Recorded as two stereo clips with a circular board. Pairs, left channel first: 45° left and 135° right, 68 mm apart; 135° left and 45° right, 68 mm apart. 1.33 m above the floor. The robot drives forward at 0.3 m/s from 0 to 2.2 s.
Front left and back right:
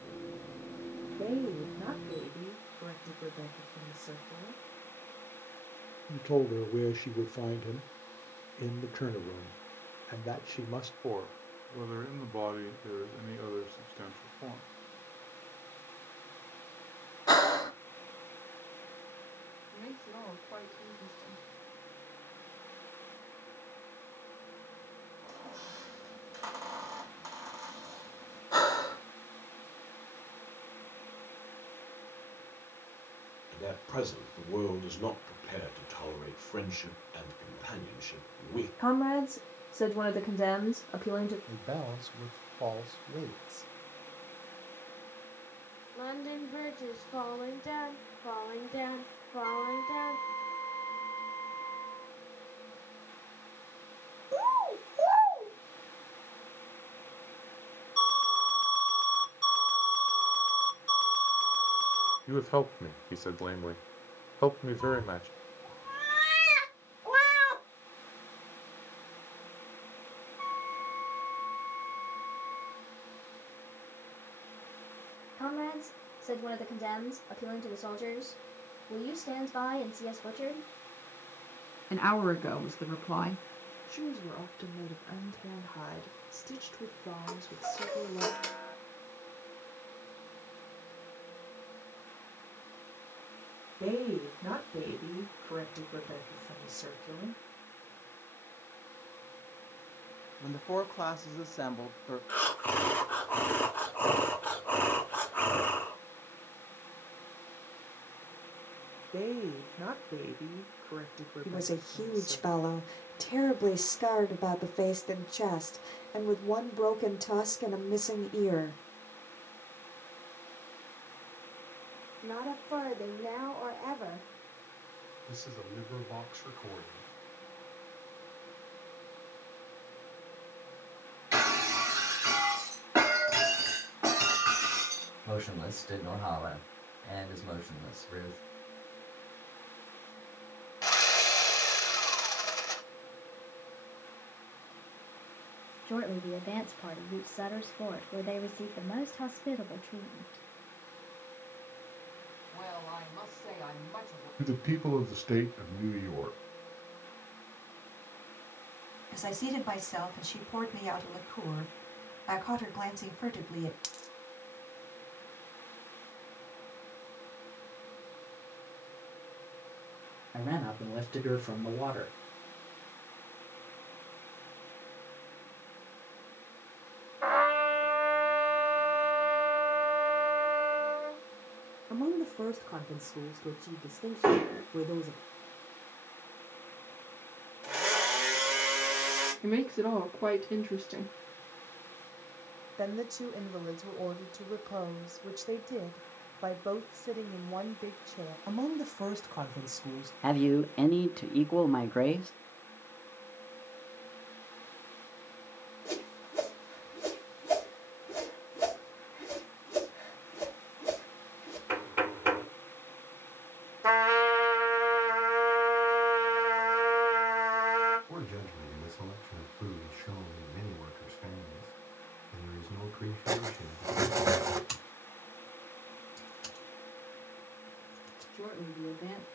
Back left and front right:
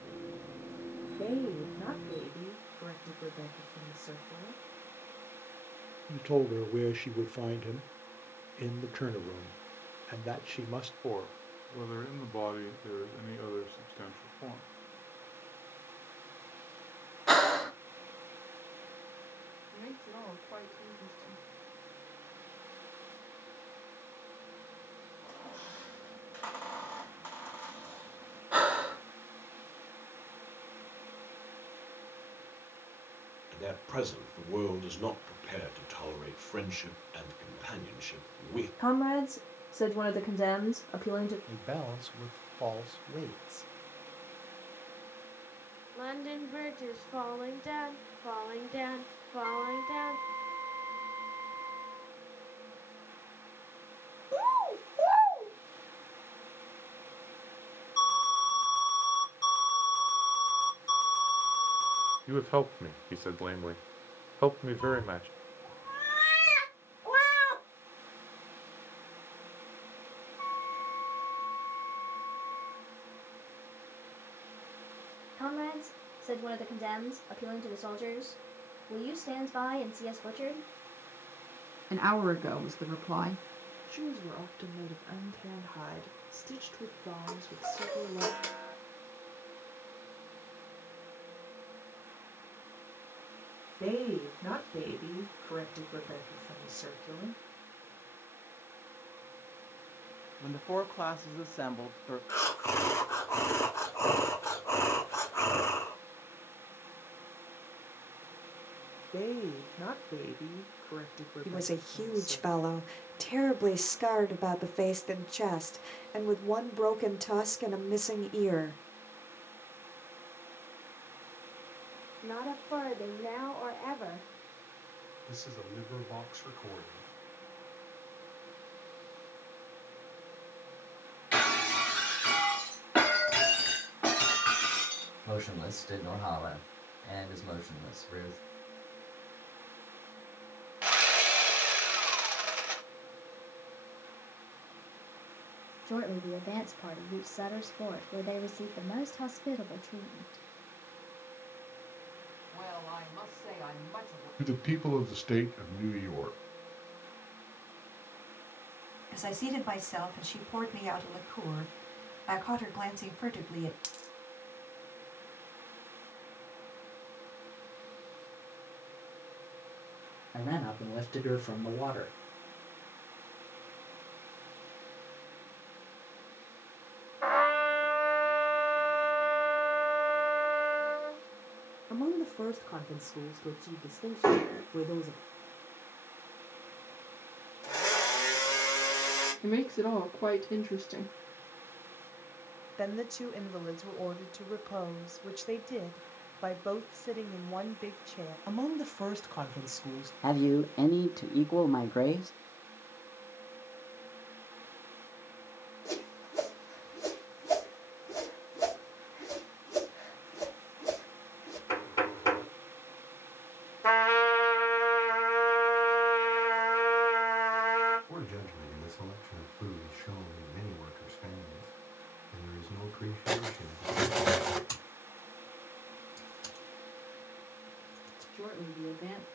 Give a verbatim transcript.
Babe, not baby, corrected Rebecca from the circle. He told her where she would find him, in the Turner room, and that she must for whether in the body there is any other substantial form. Makes it all quite interesting. At present, the world is not prepared to tolerate friendship and companionship with comrades, said one of the condemned, appealing to a balance with false weights. London Bridge is falling down, falling down, falling down. You have helped me, he said lamely. Helped me very much. Comrades, said one of the condemned, appealing to the soldiers, will you stand by and see us butchered? An hour ago, was the reply. Shoes were often made of untanned hide, stitched with thongs with several levels. Babe, not baby, corrected Rebecca from the circular. When the four classes assembled for Babe, not baby, corrected Rebecca. He was a huge fellow, terribly scarred about the face and chest, and with one broken tusk and a missing ear. Not a farthing now or ever. This is a LibriVox recording. Motionless stood Norhala, and as motionless, Ruth. Shortly the advance party reached Sutter's Fort, where they received the most hospitable treatment. Well, I must say I'm much to the people of the state of New York. As I seated myself and she poured me out a liqueur, I caught her glancing furtively at I ran up and lifted her from the water. Among the first convent schools to achieve distinction were those of... It makes it all quite interesting. Then the two invalids were ordered to repose, which they did, by both sitting in one big chair. Among the first convent schools... Have you any to equal my grace? Shortly the advance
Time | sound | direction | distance
1.2 | a woman speaking | 165° right | 0.6 m
6.1 | a man speaking | 35° left | 0.6 m
11.0 | a man speaking | straight behind | 0.6 m
17.3 | breathing | 50° left | 0.7 m
19.7 | a woman speaking | 80° left | 1.7 m
25.2 | a squeak | 165° right | 1.5 m
28.5 | breathing | 25° left | 0.6 m
33.5 | a man speaking | 45° left | 1.3 m
38.8 | a woman speaking | 95° left | 0.5 m
41.5 | a man speaking | 125° right | 0.5 m
46.0 | singing | 35° left | 0.5 m
49.4 | a flute | 10° left | 0.8 m
54.3 | a bird | 115° right | 0.6 m
58.0 | an alarm | 130° left | 1.3 m
62.3 | a man speaking | 20° left | 0.5 m
64.8 | a cat meowing | 145° left | 1.2 m
70.4 | a flute | 125° left | 1.8 m
75.4 | a woman speaking | 20° left | 1.1 m
81.9 | a woman speaking | 5° right | 0.8 m
83.9 | a woman speaking | 10° left | 1.3 m
87.3 | a chime | 10° right | 1.0 m
93.8 | a woman speaking | 155° right | 1.7 m
100.4 | a woman speaking | 80° left | 0.5 m
102.3 | breathing | 100° left | 0.6 m
109.1 | a woman speaking | straight behind | 0.5 m
111.5 | a woman speaking | 50° left | 0.7 m
122.2 | a woman speaking | 165° right | 1.0 m
125.3 | a man speaking | 165° left | 2 m
131.3 | breaking glass | 165° right | 1.9 m
135.2 | a man speaking | 165° left | 2 m
140.8 | sawing | 20° left | 0.8 m
145.9 | a woman speaking | 110° left | 0.9 m
152.5 | a woman speaking | 70° left | 2 m
154.4 | a man speaking | 140° right | 0.7 m
159.1 | a woman speaking | 70° left | 2 m
163.8 | a dropped coin | 70° right | 0.6 m
170.3 | a man speaking | 165° left | 1.0 m
177.2 | a trumpet | 155° right | 1.1 m
181.9 | a woman speaking | straight behind | 0.6 m
184.2 | hammering | 165° left | 1.8 m
187.6 | a blender | 150° left | 1.6 m
189.4 | a woman speaking | 150° left | 1.0 m
192.8 | a woman speaking | 140° right | 0.6 m
198.5 | a woman speaking | 135° right | 0.7 m
200.2 | a man speaking | 120° left | 0.5 m
205.8 | a whoosh | 95° left | 1.2 m
211.7 | knocking | 170° left | 2 m
213.8 | a trumpet | straight behind | 0.8 m
218.1 | a man speaking | 165° left | 2 m
223.3 | cutlery clinking | 130° right | 0.6 m
224.7 | scissors | 140° left | 1.6 m
228.3 | a woman speaking | 60° left | 1.5 m